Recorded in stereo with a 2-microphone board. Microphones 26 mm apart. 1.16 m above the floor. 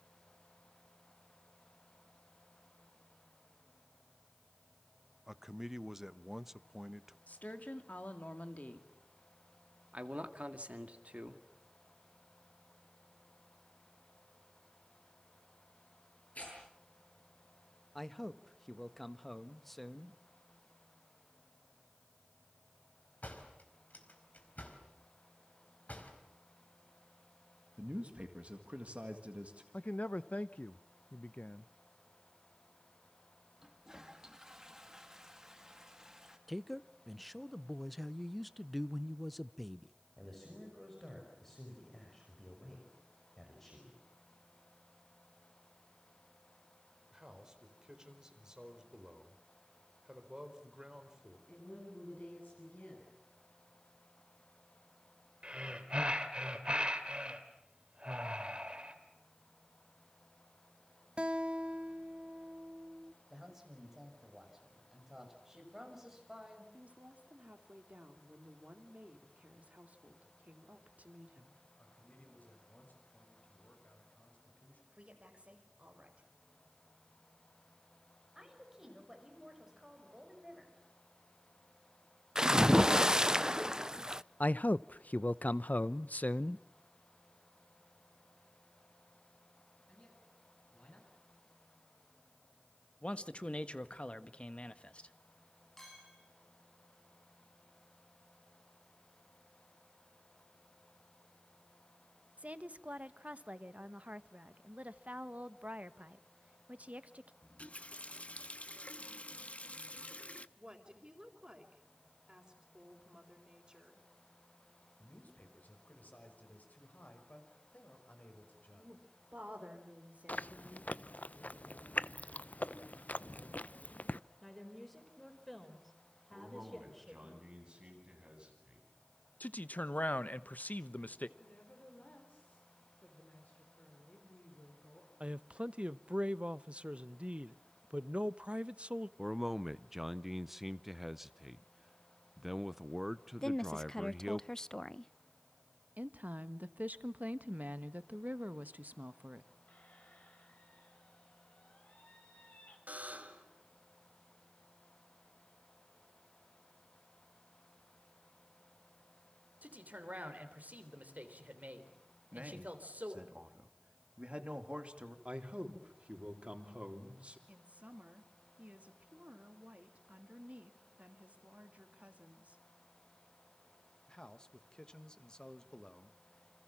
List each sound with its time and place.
5.3 s a man speaking: 15° right (ahead or behind), 0.7 m
7.3 s a woman speaking: 65° left (ahead or behind), 2.5 m
9.9 s a man speaking: 60° right (ahead or behind), 1.9 m
16.4 s tearing paper: 55° left (ahead or behind), 9.5 m
17.9 s a man speaking: 5° left (ahead or behind), 1.1 m
23.2 s a door slam: 70° left (ahead or behind), 4 m
27.8 s a man speaking: 50° right (ahead or behind), 1.8 m
29.7 s a man speaking: 65° left (ahead or behind), 0.6 m
33.6 s a toilet flushing: 20° right (ahead or behind), 2.5 m
36.5 s a man speaking: centre (ahead or behind), 0.8 m
40.2 s a man speaking: 10° left (ahead or behind), 5.5 m
47.1 s a man speaking: 25° right (ahead or behind), 4.5 m
51.5 s a woman speaking: 80° left, 9.5 m
55.4 s breathing: 45° right (ahead or behind), 2.5 m
61.2 s a guitar: 35° right (ahead or behind), 0.6 m
63.3 s a man speaking: 15° right (ahead or behind), 6.5 m
66.7 s a woman speaking: 65° right (ahead or behind), 3 m
71.8 s a man speaking: 80° left, 7 m
74.9 s a woman speaking: 50° right (ahead or behind), 6.5 m
78.3 s a woman speaking: 15° right (ahead or behind), 6.5 m
82.3 s a splash: 25° right (ahead or behind), 0.5 m
84.4 s a man speaking: 75° left (ahead or behind), 0.6 m
89.9 s a man speaking: 65° left (ahead or behind), 9 m
93.0 s a man speaking: 40° left (ahead or behind), 1.2 m
95.8 s a clink: 10° left (ahead or behind), 8 m
102.4 s a woman speaking: 55° right (ahead or behind), 1.1 m
107.4 s a running tap: 55° left (ahead or behind), 0.8 m
110.6 s a woman speaking: 25° right (ahead or behind), 4 m
115.0 s a man speaking: 85° left, 5.5 m
118.7 s a woman speaking: 65° right (ahead or behind), 3.5 m
120.3 s chewing: 70° left (ahead or behind), 0.6 m
124.4 s a woman speaking: 5° left (ahead or behind), 4.5 m
126.3 s a man speaking: 35° right (ahead or behind), 9 m
129.4 s a man speaking: 80° left, 1.0 m
131.4 s a woman speaking: 85° left, 4 m
135.2 s a man speaking: 40° right (ahead or behind), 0.6 m
139.2 s a man speaking: 10° right (ahead or behind), 0.5 m
143.4 s a woman speaking: 20° left (ahead or behind), 0.5 m
146.0 s a woman speaking: 75° right (ahead or behind), 1.1 m
149.7 s a squeak: 80° left, 4 m
152.9 s a buzzer: 75° right (ahead or behind), 2 m
159.6 s a man speaking: 75° right (ahead or behind), 3.5 m
162.3 s a man speaking: 45° right (ahead or behind), 2.5 m
165.2 s a man speaking: 45° right (ahead or behind), 3.5 m
167.5 s a woman speaking: 65° right (ahead or behind), 2.5 m
174.1 s a man speaking: 30° left (ahead or behind), 1.5 m